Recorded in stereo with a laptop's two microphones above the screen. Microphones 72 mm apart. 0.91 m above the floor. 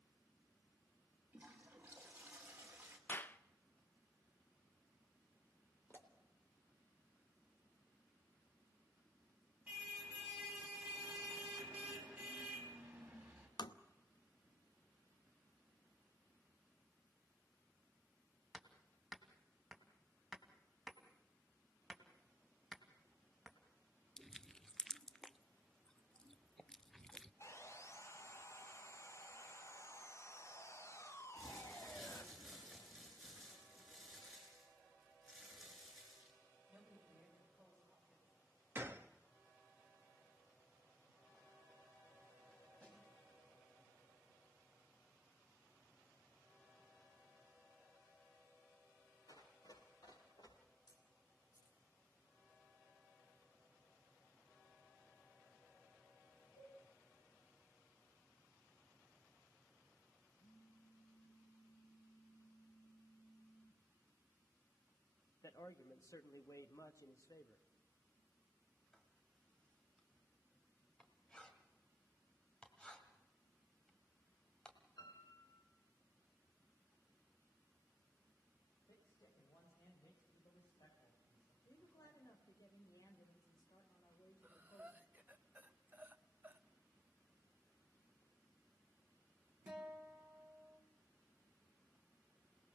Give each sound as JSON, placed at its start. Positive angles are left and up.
{"t": 1.3, "sound": "a toilet flushing", "side_deg": -25, "distance_m": 2.5}
{"t": 3.1, "sound": "a clap", "side_deg": 30, "distance_m": 0.6}
{"t": 5.9, "sound": "a pop", "side_deg": 35, "distance_m": 3.5}
{"t": 9.7, "sound": "a car horn", "side_deg": -20, "distance_m": 4.0}
{"t": 13.6, "sound": "tapping", "side_deg": 70, "distance_m": 0.8}
{"t": 18.5, "sound": "hammering", "side_deg": 0, "distance_m": 2.5}
{"t": 24.2, "sound": "crushing", "side_deg": 10, "distance_m": 0.5}
{"t": 27.4, "sound": "sawing", "side_deg": 40, "distance_m": 1.2}
{"t": 31.4, "sound": "crumpling", "side_deg": -5, "distance_m": 8.5}
{"t": 36.7, "sound": "a woman speaking", "side_deg": -15, "distance_m": 5.0}
{"t": 38.8, "sound": "a gunshot", "side_deg": -30, "distance_m": 1.0}
{"t": 42.8, "sound": "a snare drum", "side_deg": 15, "distance_m": 4.5}
{"t": 49.3, "sound": "running footsteps", "side_deg": 65, "distance_m": 6.5}
{"t": 50.9, "sound": "a camera shutter", "side_deg": 65, "distance_m": 5.5}
{"t": 56.6, "sound": "a cowbell", "side_deg": 55, "distance_m": 9.0}
{"t": 60.4, "sound": "a phone buzzing", "side_deg": 75, "distance_m": 8.5}
{"t": 65.4, "sound": "a man speaking", "side_deg": 45, "distance_m": 1.5}
{"t": 68.9, "sound": "writing", "side_deg": 10, "distance_m": 1.9}
{"t": 75.0, "sound": "a piano", "side_deg": 70, "distance_m": 4.0}
{"t": 78.9, "sound": "a man speaking", "side_deg": 75, "distance_m": 4.5}
{"t": 81.7, "sound": "a woman speaking", "side_deg": 55, "distance_m": 3.0}
{"t": 84.4, "sound": "breathing", "side_deg": -25, "distance_m": 0.8}
{"t": 89.7, "sound": "a guitar", "side_deg": -15, "distance_m": 2.5}